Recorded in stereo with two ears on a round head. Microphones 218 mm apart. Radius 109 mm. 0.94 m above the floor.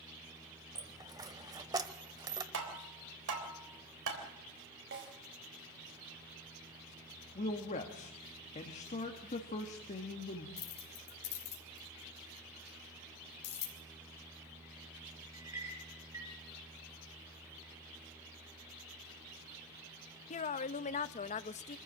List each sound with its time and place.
0.8 s a dropped coin: 15° right (ahead or behind), 1.0 m
2.5 s tapping: 65° right (ahead or behind), 3.5 m
4.9 s a snare drum: 50° right (ahead or behind), 5 m
7.3 s a man speaking: 30° left (ahead or behind), 1.5 m
10.6 s keys jangling: 45° left (ahead or behind), 3.5 m
15.3 s a clink: 15° right (ahead or behind), 7.5 m
20.3 s a woman speaking: 30° left (ahead or behind), 0.7 m